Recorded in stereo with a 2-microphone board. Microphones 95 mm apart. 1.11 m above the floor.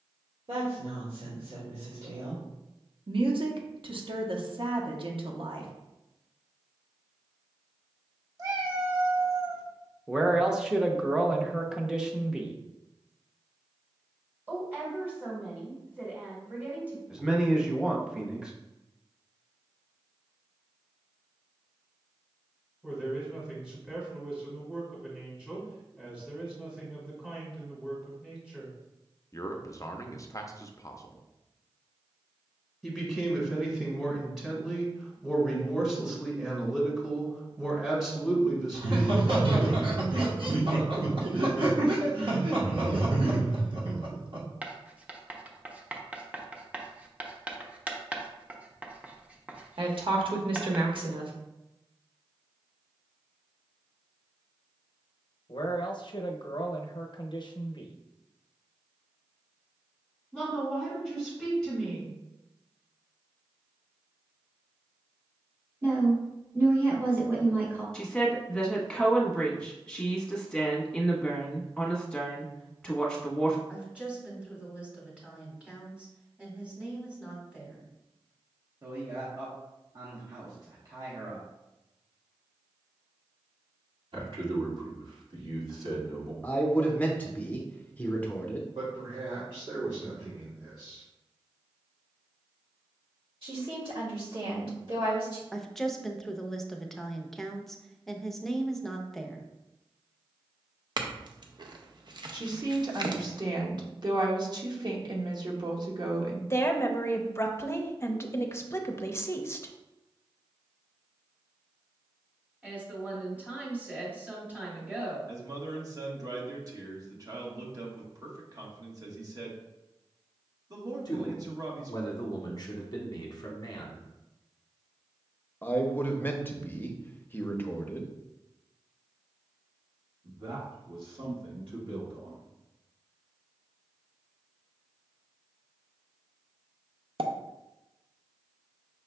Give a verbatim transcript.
That's nonsense, said Missus Dale. Music to stir the savage into life. Where else should a girl in her condition be? "Oh, ever so many," said Anne, forgetting to As many as you want, Phoenix. For there is nothing superfluous in the work of an angel, as there is nothing of the kind in the work of nature. Europe is arming as fast as possible. He became, if anything, more intently, more remorselessly analytical, more absolutely the I have talked with Mister Maximov. Where else should a girl in her condition be? Mama, why don't you speak to me? No, nor yet was it what you might call. She said that at Cowan Bridge she used to stand in the burn on a stone to watch the water. I've just been through the list of Italian counts, and his name is not there. So he got up on the house to tie her up. After the reproof, the youth said no more. I would have meant to be, he retorted. But perhaps there was nothing in this. She seemed to understand, though I was too. I've just been through the list of Italian counts, and his name is not there. She seemed to understand, though I was too faint and miserable to go in. Their memory abruptly and inexplicably ceased. As the London Times said some time ago. As mother and son dried their tears, the child looked up with perfect confidence as he said, "The Lord will answer Robbie's whether the woman should have been made from man." I would have meant to be, he retorted. That was something to build on.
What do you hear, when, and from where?
0.5 s a woman speaking: 75° right (ahead or behind), 1.8 m
3.1 s a woman speaking: 60° right (ahead or behind), 0.9 m
8.4 s a cat meowing: 40° right (ahead or behind), 1.0 m
10.1 s a man speaking: 5° right (ahead or behind), 0.7 m
14.5 s a woman speaking: 20° right (ahead or behind), 2 m
17.1 s a man speaking: 5° right (ahead or behind), 0.9 m
22.8 s a man speaking: 10° right (ahead or behind), 1.9 m
29.3 s a man speaking: 35° left (ahead or behind), 0.5 m
32.8 s a man speaking: 5° right (ahead or behind), 1.5 m
38.7 s laughter: 60° right (ahead or behind), 1.0 m
44.6 s writing: 15° right (ahead or behind), 0.6 m
49.8 s a woman speaking: 60° right (ahead or behind), 1.1 m
55.5 s a man speaking: 50° left (ahead or behind), 0.6 m
60.3 s a woman speaking: 5° right (ahead or behind), 1.9 m
65.8 s a woman speaking: 25° right (ahead or behind), 2 m
67.9 s a woman speaking: 10° left (ahead or behind), 1.1 m
73.7 s a woman speaking: 10° right (ahead or behind), 1.8 m
78.8 s a man speaking: 40° right (ahead or behind), 1.0 m
84.1 s a man speaking: 65° right (ahead or behind), 2 m
86.4 s a man speaking: 15° left (ahead or behind), 0.9 m
88.8 s a man speaking: 60° right (ahead or behind), 1.9 m
93.4 s a woman speaking: 70° right (ahead or behind), 2 m
95.5 s a woman speaking: 5° left (ahead or behind), 0.6 m
101.0 s a clink: 50° right (ahead or behind), 0.6 m
102.3 s a woman speaking: 50° right (ahead or behind), 0.9 m
106.5 s a woman speaking: 30° left (ahead or behind), 0.6 m
112.6 s a woman speaking: 20° right (ahead or behind), 2 m
115.3 s a man speaking: 40° right (ahead or behind), 1.2 m
121.0 s a man speaking: 45° left (ahead or behind), 0.8 m
125.6 s a man speaking: 20° left (ahead or behind), 0.6 m
130.2 s a man speaking: 60° right (ahead or behind), 1.7 m
137.2 s a pop: 70° right (ahead or behind), 0.5 m